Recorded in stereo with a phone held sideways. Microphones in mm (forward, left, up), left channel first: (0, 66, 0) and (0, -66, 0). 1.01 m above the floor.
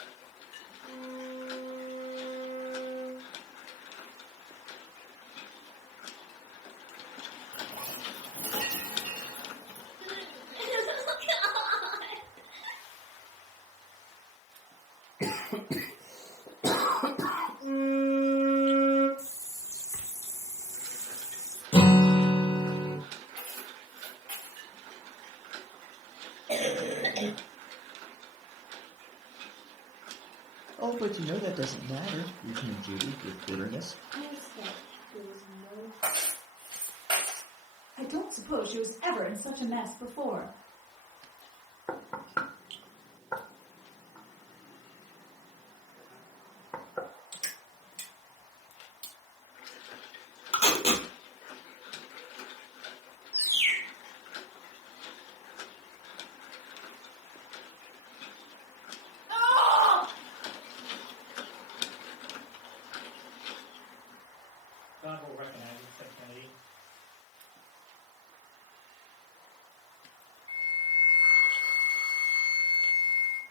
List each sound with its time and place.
0.8 s a flute: 55° right (ahead or behind), 1.6 m
7.5 s dishes clattering: 80° right, 2.5 m
10.0 s crying: 45° right (ahead or behind), 0.8 m
15.2 s a cough: 20° left (ahead or behind), 0.7 m
17.6 s a flute: 65° right (ahead or behind), 2.5 m
19.2 s a running tap: 20° left (ahead or behind), 0.5 m
21.7 s a guitar: 40° left (ahead or behind), 0.7 m
23.4 s keys jangling: 80° right, 1.5 m
26.5 s a cough: 55° right (ahead or behind), 0.7 m
30.8 s a man speaking: 30° right (ahead or behind), 0.5 m
34.1 s a woman speaking: 65° right (ahead or behind), 2 m
36.0 s keys jangling: 35° right (ahead or behind), 0.8 m
38.0 s a woman speaking: 70° right (ahead or behind), 1.8 m
41.9 s knocking: 15° left (ahead or behind), 0.6 m
47.3 s crushing: 70° right (ahead or behind), 1.8 m
50.5 s tape being pulled: 45° left (ahead or behind), 0.8 m
53.3 s a bird: 15° left (ahead or behind), 0.6 m
59.3 s a scream: 65° right (ahead or behind), 1.8 m
65.0 s a man speaking: 75° right (ahead or behind), 2.0 m
70.5 s a flute: 35° right (ahead or behind), 0.6 m